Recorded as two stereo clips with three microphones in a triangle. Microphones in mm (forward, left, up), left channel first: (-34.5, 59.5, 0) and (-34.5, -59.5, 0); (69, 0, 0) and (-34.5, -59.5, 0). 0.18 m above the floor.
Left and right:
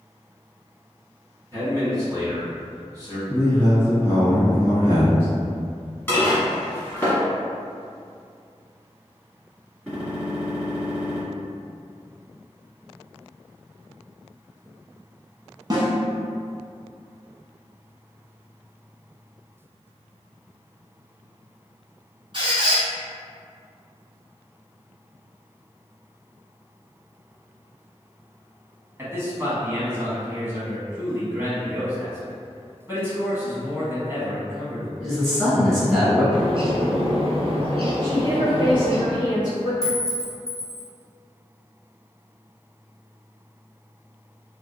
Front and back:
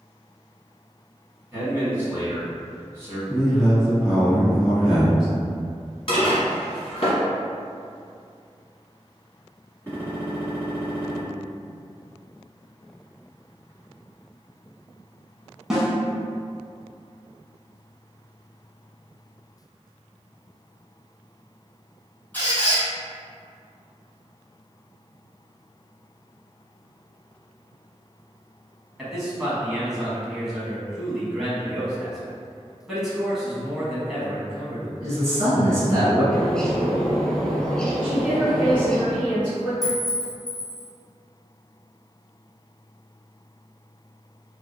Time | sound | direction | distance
1.5 | a man speaking | 95° right | 1.8 m
3.3 | a man speaking | 130° left | 1.4 m
6.1 | dishes clattering | 20° left | 1.5 m
9.9 | a gunshot | 25° right | 1.7 m
15.7 | a snare drum | 65° right | 0.9 m
22.3 | a squeak | 45° right | 1.3 m
29.0 | a man speaking | 70° right | 1.1 m
35.0 | a man speaking | 175° left | 1.7 m
36.3 | a bird | 55° right | 0.7 m
38.0 | a woman speaking | 75° right | 1.6 m
39.8 | a clink | 125° right | 1.1 m